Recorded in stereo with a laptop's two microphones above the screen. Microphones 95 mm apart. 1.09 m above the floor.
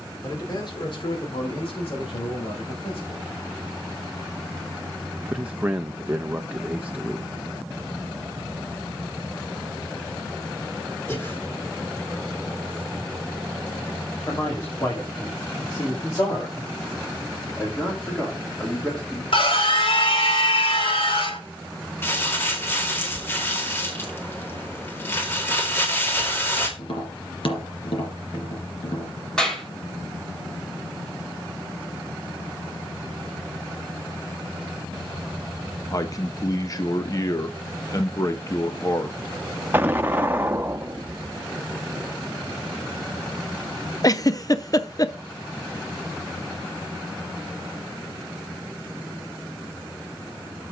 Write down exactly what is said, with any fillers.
and it depends or extreme upon the instance of a general logical principle. But his friend had interrupted hastily. My mind is quite empty. It seems bizarre. I've not forgotten how you rescued. I can please your ear and break your heart.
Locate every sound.
0.2 s a man speaking: 45° left (ahead or behind), 3 m; by 3.2 s 90° left, 6 m
5.3 s a man speaking: 20° right (ahead or behind), 0.6 m
11.1 s breathing: 25° left (ahead or behind), 3 m
14.3 s a man speaking: 45° left (ahead or behind), 2 m
17.6 s a man speaking: 15° left (ahead or behind), 2.5 m
19.3 s a scream: 70° left (ahead or behind), 3 m
22.0 s crumpling: 25° left (ahead or behind), 2 m
26.8 s tapping: 70° left (ahead or behind), 3 m
29.4 s a clap: 10° left (ahead or behind), 2 m
35.9 s a man speaking: 35° left (ahead or behind), 0.8 m
39.7 s an explosion: 20° right (ahead or behind), 0.9 m
44.0 s a giggle: 40° left (ahead or behind), 0.6 m